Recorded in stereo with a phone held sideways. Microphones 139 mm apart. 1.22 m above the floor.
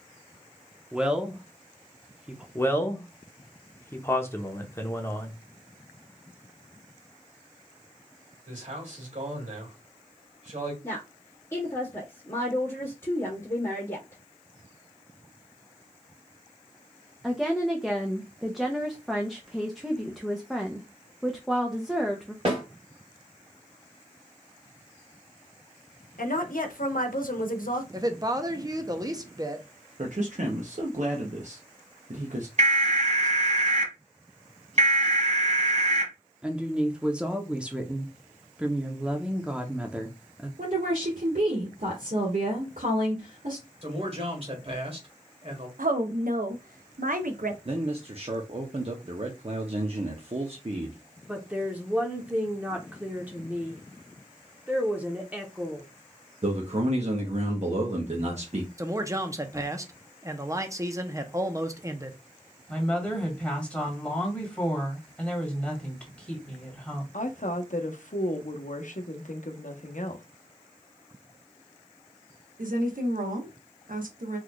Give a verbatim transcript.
Well, he, well, he paused a moment, then went on. This house is gone now. Shall I... Now, in the first place, my daughter is too young to be married yet. Again and again, the generous French pays tribute to his friend, which, while deserved... And not yet from my bosom was exhausted. If it bothers you the least bit... Sir Tristram was so glad of this, that he could... Underneath was always written, from your loving godmother. Wonder where she can be, thought Sylvia, calling... A... So more joms had passed, and the... Oh, no. My regret... Then Mister Sharp opened up the Red Cloud's engine at full speed. But there's one thing not clear to me. There was an echo. Though the cronies on the ground below them did not speak. So more joms had passed, and the light season had almost ended. My mother had passed on long before, and there was nothing to keep me at home. I thought that a fool would worship and think of nothing else. Is anything wrong? Asked the rent.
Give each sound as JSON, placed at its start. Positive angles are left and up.
{"t": 0.9, "sound": "a man speaking", "side_deg": -5, "distance_m": 0.7}
{"t": 2.5, "sound": "a man speaking", "side_deg": 20, "distance_m": 0.8}
{"t": 8.5, "sound": "a man speaking", "side_deg": -60, "distance_m": 2.0}
{"t": 10.8, "sound": "a woman speaking", "side_deg": 20, "distance_m": 1.5}
{"t": 17.2, "sound": "a woman speaking", "side_deg": 0, "distance_m": 0.5}
{"t": 22.4, "sound": "a snare drum", "side_deg": -45, "distance_m": 1.9}
{"t": 26.2, "sound": "a woman speaking", "side_deg": 80, "distance_m": 0.8}
{"t": 27.9, "sound": "a woman speaking", "side_deg": -25, "distance_m": 0.6}
{"t": 30.0, "sound": "a man speaking", "side_deg": -60, "distance_m": 0.6}
{"t": 32.6, "sound": "an alarm", "side_deg": -55, "distance_m": 1.6}
{"t": 36.4, "sound": "a woman speaking", "side_deg": -5, "distance_m": 0.6}
{"t": 40.6, "sound": "a woman speaking", "side_deg": -70, "distance_m": 1.4}
{"t": 43.8, "sound": "a man speaking", "side_deg": -45, "distance_m": 1.5}
{"t": 45.8, "sound": "a woman speaking", "side_deg": -85, "distance_m": 0.7}
{"t": 47.6, "sound": "a man speaking", "side_deg": -45, "distance_m": 0.6}
{"t": 51.3, "sound": "a woman speaking", "side_deg": -10, "distance_m": 0.7}
{"t": 56.4, "sound": "a man speaking", "side_deg": -55, "distance_m": 0.8}
{"t": 58.8, "sound": "a man speaking", "side_deg": -25, "distance_m": 0.5}
{"t": 62.7, "sound": "a woman speaking", "side_deg": 10, "distance_m": 1.9}
{"t": 67.1, "sound": "a woman speaking", "side_deg": 65, "distance_m": 0.7}
{"t": 72.6, "sound": "a woman speaking", "side_deg": -80, "distance_m": 1.0}